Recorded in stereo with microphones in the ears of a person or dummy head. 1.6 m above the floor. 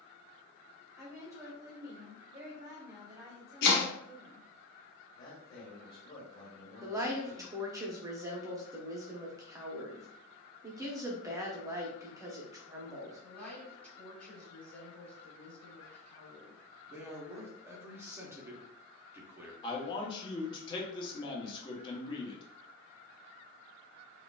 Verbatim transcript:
I really enjoyed meeting him. Very glad now that I had something worth doing. The light of torches resembles the wisdom of cowards. It gives a bad light because it trembles. The light of torches resembles the wisdom of cowards. They are worth every cent of it, declared. I want you to take this manuscript and read it.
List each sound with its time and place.
1.0 s a woman speaking: 15° right (ahead or behind), 1.3 m
3.6 s chopping: 60° left (ahead or behind), 0.8 m
5.2 s a man speaking: 30° left (ahead or behind), 1.7 m
6.8 s a woman speaking: 20° right (ahead or behind), 0.6 m
13.2 s a woman speaking: 5° left (ahead or behind), 1.7 m
16.9 s a man speaking: 10° right (ahead or behind), 0.7 m
19.6 s a man speaking: 25° left (ahead or behind), 0.9 m